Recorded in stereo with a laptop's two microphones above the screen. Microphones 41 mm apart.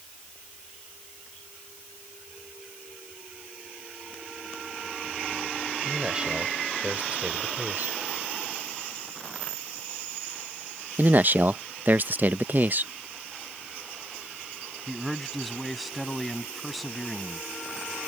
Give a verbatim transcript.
In a nutshell, there's the state of the case. In a nutshell, there's the state of the case. He urged his way steadily and perseveringly.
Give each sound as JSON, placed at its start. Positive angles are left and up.
{"t": 5.8, "sound": "a man speaking", "side_deg": -20}
{"t": 11.0, "sound": "a man speaking", "side_deg": -45}
{"t": 14.9, "sound": "a man speaking", "side_deg": 0}